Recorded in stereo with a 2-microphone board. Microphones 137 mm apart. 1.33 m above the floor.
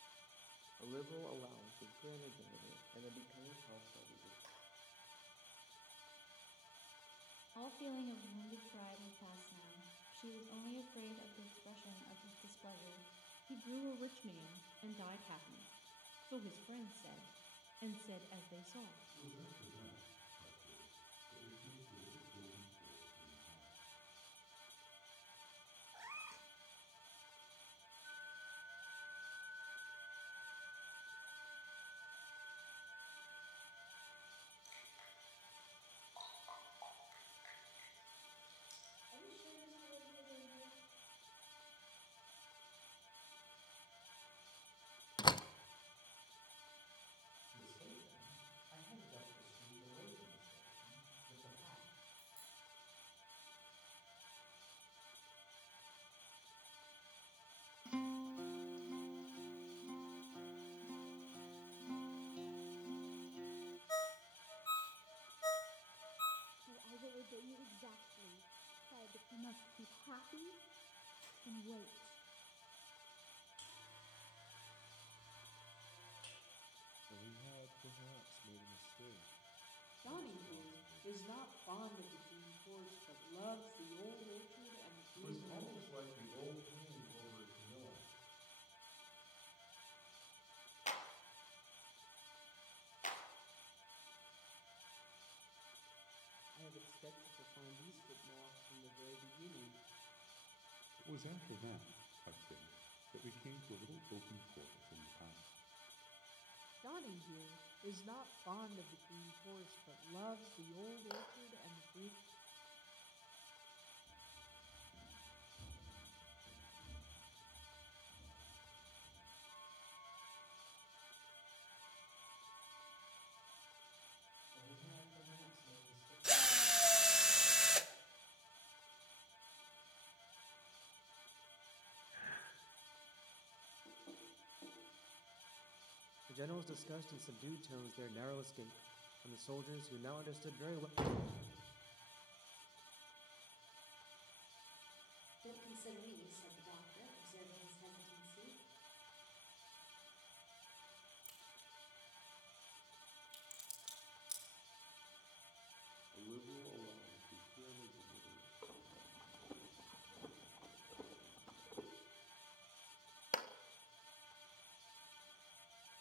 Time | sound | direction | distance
0.8 | a man speaking | 5° right (ahead or behind) | 1.4 m
4.4 | a clap | 60° right (ahead or behind) | 7.5 m
7.5 | a woman speaking | 50° left (ahead or behind) | 2.5 m
13.5 | a woman speaking | 55° right (ahead or behind) | 1.5 m
19.1 | a man speaking | 25° right (ahead or behind) | 10 m
25.9 | a cat meowing | 20° right (ahead or behind) | 0.7 m
28.0 | a flute | 15° right (ahead or behind) | 1.5 m
34.6 | dripping | 25° left (ahead or behind) | 10 m
39.1 | a woman speaking | 45° right (ahead or behind) | 8 m
45.2 | a door slam | 35° left (ahead or behind) | 0.6 m
47.5 | a man speaking | 5° left (ahead or behind) | 8.5 m
52.2 | a bicycle bell | 45° right (ahead or behind) | 7.5 m
57.9 | a guitar | 10° right (ahead or behind) | 0.9 m
63.9 | a ringtone | 25° left (ahead or behind) | 0.6 m
66.7 | a woman speaking | 50° right (ahead or behind) | 0.9 m
69.3 | a woman speaking | 35° left (ahead or behind) | 1.0 m
71.2 | crumpling | 40° left (ahead or behind) | 9 m
73.6 | a buzzer | 35° right (ahead or behind) | 8 m
77.1 | a man speaking | 65° left (ahead or behind) | 1.3 m
80.0 | a woman speaking | 45° left (ahead or behind) | 3 m
85.2 | a man speaking | 5° right (ahead or behind) | 7 m
90.9 | a clap | 60° left (ahead or behind) | 2 m
93.0 | a clap | 75° left (ahead or behind) | 3 m
96.5 | a woman speaking | 5° left (ahead or behind) | 1.7 m
101.0 | a man speaking | 75° right (ahead or behind) | 1.4 m
106.8 | a woman speaking | 30° right (ahead or behind) | 1.1 m
111.1 | a clap | 40° left (ahead or behind) | 5 m
114.1 | running footsteps | 60° left (ahead or behind) | 5 m
119.5 | a flute | 60° left (ahead or behind) | 2.5 m
124.5 | a man speaking | 65° left (ahead or behind) | 9.5 m
126.2 | a drill | 5° right (ahead or behind) | 1.0 m
132.1 | breathing | 75° left (ahead or behind) | 3.5 m
133.8 | knocking | 50° left (ahead or behind) | 2.5 m
136.3 | a man speaking | 30° right (ahead or behind) | 1.0 m
141.0 | a door slam | 40° right (ahead or behind) | 3 m
145.4 | a woman speaking | 85° left | 5 m
151.2 | a crack | 5° right (ahead or behind) | 6.5 m
156.1 | a man speaking | 15° right (ahead or behind) | 2.5 m
158.6 | breathing | 5° left (ahead or behind) | 1.6 m
163.3 | a clap | 80° left | 1.2 m